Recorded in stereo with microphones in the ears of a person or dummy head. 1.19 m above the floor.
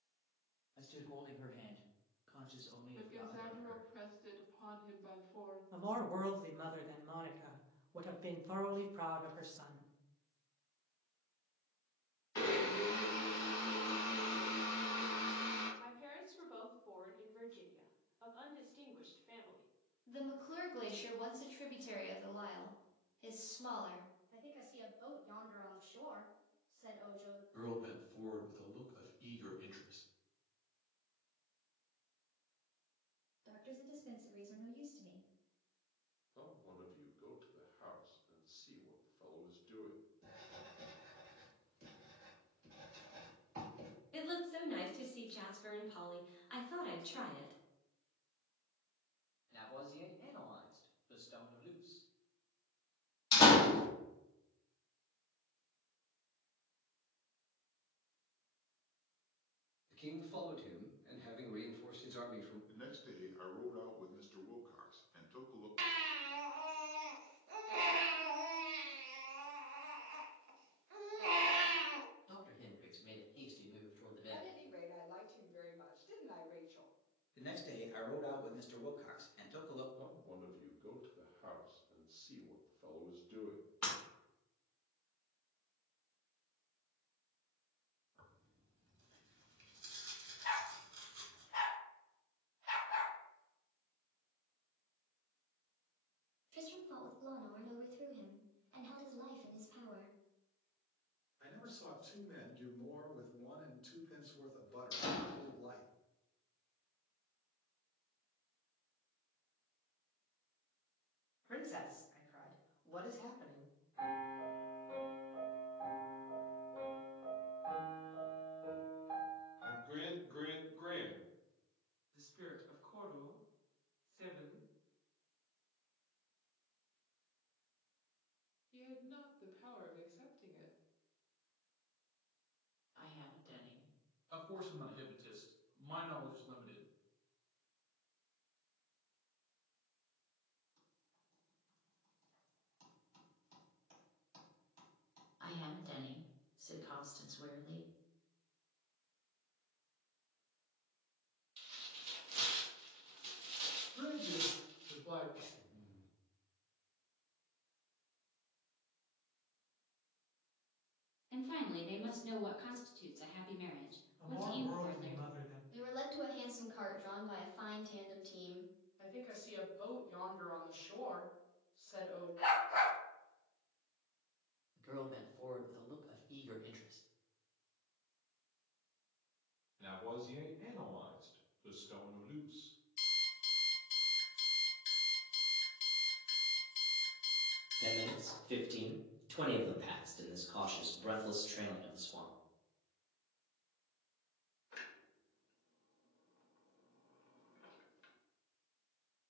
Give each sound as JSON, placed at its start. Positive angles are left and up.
{"t": 0.8, "sound": "a man speaking", "side_deg": 25, "distance_m": 0.7}
{"t": 2.9, "sound": "a woman speaking", "side_deg": 5, "distance_m": 1.8}
{"t": 5.7, "sound": "a man speaking", "side_deg": -20, "distance_m": 0.5}
{"t": 12.3, "sound": "a blender", "side_deg": 20, "distance_m": 0.9}
{"t": 15.8, "sound": "a woman speaking", "side_deg": -5, "distance_m": 0.7}
{"t": 20.1, "sound": "a woman speaking", "side_deg": 55, "distance_m": 0.8}
{"t": 24.3, "sound": "a woman speaking", "side_deg": -55, "distance_m": 0.6}
{"t": 27.5, "sound": "a man speaking", "side_deg": 0, "distance_m": 1.5}
{"t": 33.5, "sound": "a woman speaking", "side_deg": -70, "distance_m": 0.7}
{"t": 36.4, "sound": "a man speaking", "side_deg": 25, "distance_m": 0.9}
{"t": 40.2, "sound": "writing", "side_deg": -45, "distance_m": 1.0}
{"t": 44.1, "sound": "a woman speaking", "side_deg": 5, "distance_m": 1.2}
{"t": 49.5, "sound": "a man speaking", "side_deg": 15, "distance_m": 1.2}
{"t": 53.3, "sound": "a door slam", "side_deg": 25, "distance_m": 0.5}
{"t": 59.9, "sound": "a man speaking", "side_deg": 10, "distance_m": 1.7}
{"t": 62.7, "sound": "a man speaking", "side_deg": 10, "distance_m": 0.8}
{"t": 65.8, "sound": "a baby crying", "side_deg": -70, "distance_m": 0.5}
{"t": 72.3, "sound": "a man speaking", "side_deg": 60, "distance_m": 1.1}
{"t": 74.3, "sound": "a woman speaking", "side_deg": 40, "distance_m": 1.2}
{"t": 77.4, "sound": "a man speaking", "side_deg": 60, "distance_m": 0.8}
{"t": 80.0, "sound": "a man speaking", "side_deg": -30, "distance_m": 0.6}
{"t": 83.8, "sound": "breaking glass", "side_deg": 10, "distance_m": 1.1}
{"t": 88.2, "sound": "tearing paper", "side_deg": -75, "distance_m": 1.2}
{"t": 90.4, "sound": "a dog barking", "side_deg": 45, "distance_m": 0.8}
{"t": 96.5, "sound": "a woman speaking", "side_deg": -75, "distance_m": 1.1}
{"t": 101.4, "sound": "a man speaking", "side_deg": 5, "distance_m": 1.5}
{"t": 104.9, "sound": "a door slam", "side_deg": 25, "distance_m": 0.6}
{"t": 111.5, "sound": "a man speaking", "side_deg": 10, "distance_m": 1.1}
{"t": 114.0, "sound": "a piano", "side_deg": -20, "distance_m": 0.7}
{"t": 119.8, "sound": "a man speaking", "side_deg": 10, "distance_m": 1.4}
{"t": 122.1, "sound": "a woman speaking", "side_deg": -60, "distance_m": 1.1}
{"t": 128.7, "sound": "a woman speaking", "side_deg": 35, "distance_m": 0.9}
{"t": 132.9, "sound": "a woman speaking", "side_deg": 10, "distance_m": 1.5}
{"t": 134.3, "sound": "a man speaking", "side_deg": -20, "distance_m": 1.2}
{"t": 140.8, "sound": "typing on a keyboard", "side_deg": -50, "distance_m": 1.2}
{"t": 145.4, "sound": "a woman speaking", "side_deg": 20, "distance_m": 0.9}
{"t": 151.6, "sound": "tearing paper", "side_deg": -35, "distance_m": 0.7}
{"t": 153.9, "sound": "a man speaking", "side_deg": -10, "distance_m": 1.3}
{"t": 155.4, "sound": "breathing", "side_deg": 15, "distance_m": 0.7}
{"t": 161.3, "sound": "a woman speaking", "side_deg": 35, "distance_m": 1.0}
{"t": 164.2, "sound": "a man speaking", "side_deg": -15, "distance_m": 1.2}
{"t": 165.7, "sound": "a woman speaking", "side_deg": 0, "distance_m": 1.6}
{"t": 169.0, "sound": "a woman speaking", "side_deg": 30, "distance_m": 1.5}
{"t": 172.4, "sound": "a dog barking", "side_deg": 45, "distance_m": 0.8}
{"t": 174.8, "sound": "a man speaking", "side_deg": -15, "distance_m": 0.7}
{"t": 179.8, "sound": "a man speaking", "side_deg": -15, "distance_m": 1.1}
{"t": 183.0, "sound": "an alarm clock", "side_deg": 45, "distance_m": 0.9}
{"t": 187.8, "sound": "a man speaking", "side_deg": -25, "distance_m": 0.5}
{"t": 194.7, "sound": "a clunk", "side_deg": 60, "distance_m": 0.5}